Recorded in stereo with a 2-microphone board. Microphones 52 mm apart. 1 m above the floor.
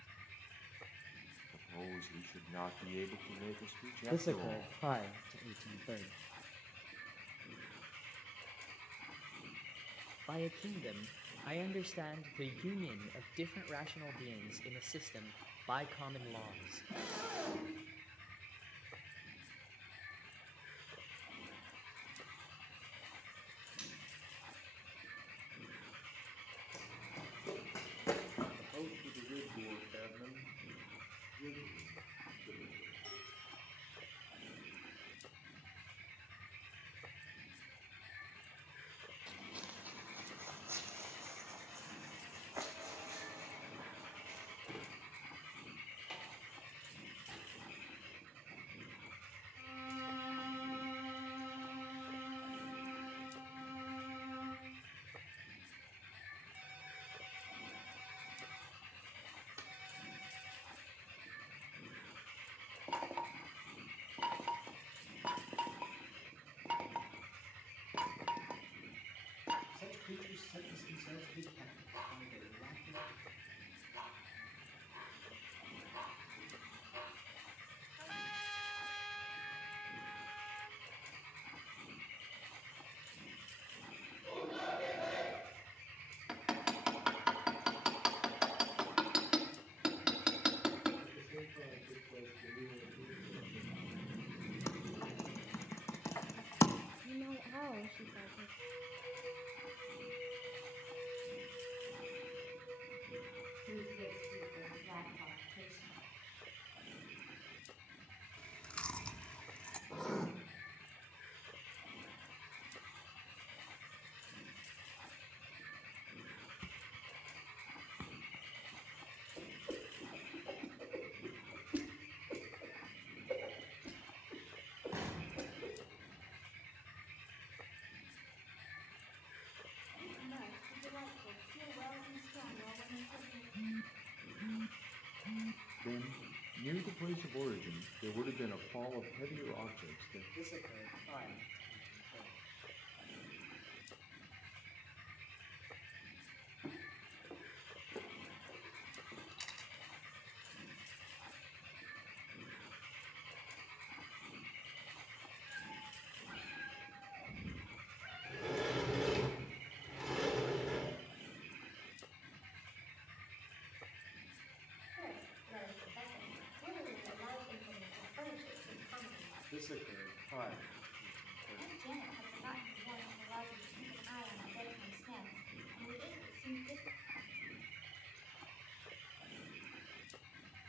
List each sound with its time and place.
1.5 s a man speaking: 50° left (ahead or behind), 1.0 m
4.1 s a man speaking: 15° left (ahead or behind), 0.5 m
10.3 s a man speaking: 20° right (ahead or behind), 0.6 m
16.9 s a scream: 35° right (ahead or behind), 5.5 m
23.8 s frying: 20° right (ahead or behind), 4.5 m
26.7 s running footsteps: 65° left (ahead or behind), 3 m; by 28.5 s 75° left (ahead or behind), 3.5 m
28.6 s a man speaking: 65° right (ahead or behind), 2 m
31.4 s a man speaking: 25° left (ahead or behind), 7 m
33.0 s a bell: 30° left (ahead or behind), 6.5 m
39.3 s footsteps: 20° right (ahead or behind), 1.7 m; by 44.5 s 80° right, 5 m
44.6 s a drawer: 15° right (ahead or behind), 1.3 m
49.6 s a violin: 75° right (ahead or behind), 7.5 m
56.5 s a ringtone: 30° right (ahead or behind), 4 m
59.6 s a snare drum: 70° right (ahead or behind), 2.0 m
62.9 s knocking: 30° right (ahead or behind), 0.8 m
69.8 s a man speaking: 15° left (ahead or behind), 6.5 m
71.9 s ticking: 75° right (ahead or behind), 3.5 m
78.0 s a trumpet: 5° left (ahead or behind), 0.9 m
84.2 s a shout: 10° left (ahead or behind), 4 m
86.3 s hammering: 15° right (ahead or behind), 2.5 m
91.0 s a man speaking: 55° right (ahead or behind), 8.5 m
92.8 s breathing: 40° right (ahead or behind), 2.5 m
94.7 s typing on a keyboard: 70° left (ahead or behind), 1.0 m
97.0 s a woman speaking: 25° right (ahead or behind), 0.7 m
98.6 s a flute: 50° right (ahead or behind), 7 m
103.7 s a woman speaking: 55° right (ahead or behind), 8 m
108.4 s chewing: 25° left (ahead or behind), 0.8 m
109.9 s writing: 10° left (ahead or behind), 3.5 m
116.6 s a thud: 45° right (ahead or behind), 1.2 m
119.4 s a whoosh: 35° right (ahead or behind), 2 m
124.9 s an explosion: 65° right (ahead or behind), 6.5 m
130.0 s a woman speaking: 60° left (ahead or behind), 4 m
133.5 s a phone buzzing: centre (ahead or behind), 0.9 m
135.8 s a man speaking: 45° left (ahead or behind), 1.2 m
140.3 s a man speaking: 70° left (ahead or behind), 2.5 m
146.6 s footsteps: 10° right (ahead or behind), 2.5 m; by 149.2 s 5° left (ahead or behind), 3.5 m
149.3 s a camera shutter: 10° left (ahead or behind), 1.1 m
155.5 s a cat meowing: 20° right (ahead or behind), 6.5 m
158.2 s a sliding door: 5° right (ahead or behind), 3 m
164.9 s a woman speaking: 10° right (ahead or behind), 7 m
169.5 s a man speaking: 25° left (ahead or behind), 2.5 m
171.6 s a woman speaking: 15° right (ahead or behind), 5.5 m
176.8 s a bird: 40° right (ahead or behind), 1.6 m